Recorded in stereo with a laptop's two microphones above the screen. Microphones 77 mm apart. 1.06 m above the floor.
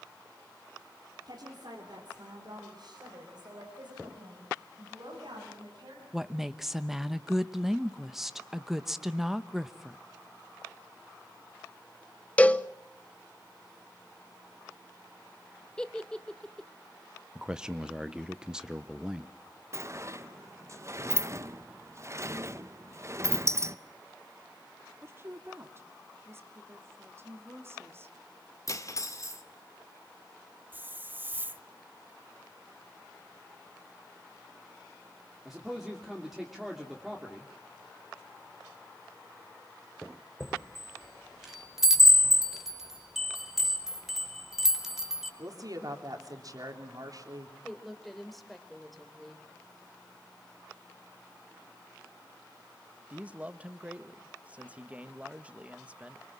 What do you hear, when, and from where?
1.3 s a woman speaking: 60° right (ahead or behind), 3 m
6.1 s a woman speaking: 5° right (ahead or behind), 0.9 m
12.4 s a cowbell: 15° left (ahead or behind), 0.6 m
15.8 s a giggle: 10° left (ahead or behind), 0.7 m
17.4 s a man speaking: 10° right (ahead or behind), 0.6 m
19.7 s a sliding door: 40° right (ahead or behind), 0.5 m
25.0 s a woman speaking: 30° right (ahead or behind), 2.5 m
28.7 s cutlery clinking: 40° left (ahead or behind), 1.7 m
30.7 s a hiss: 25° right (ahead or behind), 0.9 m
35.5 s a man speaking: 5° right (ahead or behind), 2.5 m
40.4 s a chime: 5° right (ahead or behind), 5 m
45.4 s a woman speaking: 50° right (ahead or behind), 3.5 m
47.6 s a woman speaking: centre (ahead or behind), 3 m
53.1 s a man speaking: 15° right (ahead or behind), 1.3 m